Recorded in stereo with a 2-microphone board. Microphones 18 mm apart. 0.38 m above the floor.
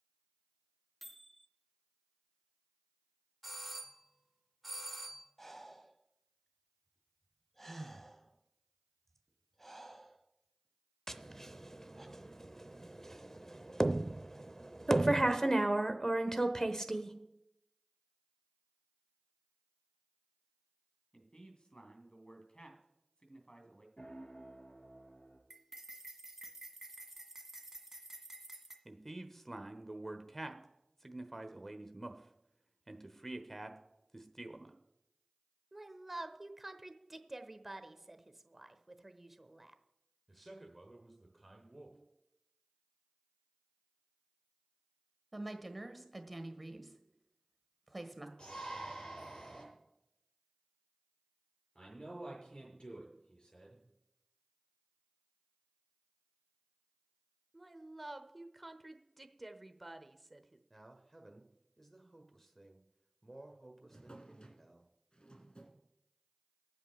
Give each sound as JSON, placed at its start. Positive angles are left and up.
{"t": 1.0, "sound": "a microwave", "side_deg": 0, "distance_m": 1.1}
{"t": 3.4, "sound": "a doorbell", "side_deg": 0, "distance_m": 1.5}
{"t": 5.4, "sound": "breathing", "side_deg": 15, "distance_m": 1.2}
{"t": 11.1, "sound": "tapping", "side_deg": 25, "distance_m": 0.6}
{"t": 14.9, "sound": "a woman speaking", "side_deg": 35, "distance_m": 1.2}
{"t": 21.1, "sound": "a man speaking", "side_deg": 65, "distance_m": 2.5}
{"t": 24.0, "sound": "a piano", "side_deg": 75, "distance_m": 3.5}
{"t": 25.5, "sound": "cutlery clinking", "side_deg": -15, "distance_m": 1.6}
{"t": 28.9, "sound": "a man speaking", "side_deg": 15, "distance_m": 1.1}
{"t": 35.7, "sound": "a woman speaking", "side_deg": -10, "distance_m": 1.0}
{"t": 40.3, "sound": "a man speaking", "side_deg": 0, "distance_m": 1.7}
{"t": 45.3, "sound": "a woman speaking", "side_deg": 5, "distance_m": 1.6}
{"t": 48.4, "sound": "a shout", "side_deg": 65, "distance_m": 7.5}
{"t": 51.8, "sound": "a man speaking", "side_deg": 80, "distance_m": 6.5}
{"t": 57.5, "sound": "a woman speaking", "side_deg": 0, "distance_m": 1.0}
{"t": 60.7, "sound": "a man speaking", "side_deg": 25, "distance_m": 1.5}
{"t": 63.9, "sound": "a drawer", "side_deg": 80, "distance_m": 1.8}